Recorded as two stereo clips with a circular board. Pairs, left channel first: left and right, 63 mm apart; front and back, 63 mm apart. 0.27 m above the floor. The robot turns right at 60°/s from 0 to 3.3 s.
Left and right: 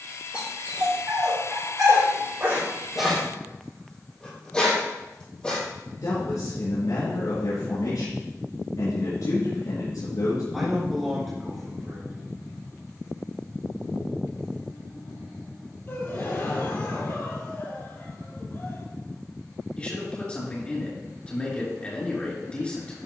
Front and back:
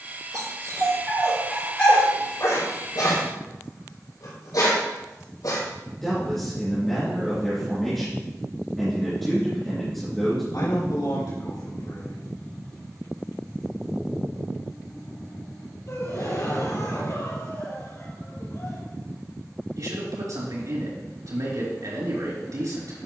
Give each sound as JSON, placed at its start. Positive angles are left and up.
{"t": 0.3, "sound": "a dog barking", "azimuth_deg": -160, "distance_m": 4.5}
{"t": 6.0, "sound": "a man speaking", "azimuth_deg": 85, "distance_m": 3.5}
{"t": 10.5, "sound": "a man speaking", "azimuth_deg": 0, "distance_m": 3.0}
{"t": 15.9, "sound": "a gasp", "azimuth_deg": 35, "distance_m": 2.5}
{"t": 19.8, "sound": "a man speaking", "azimuth_deg": 160, "distance_m": 4.0}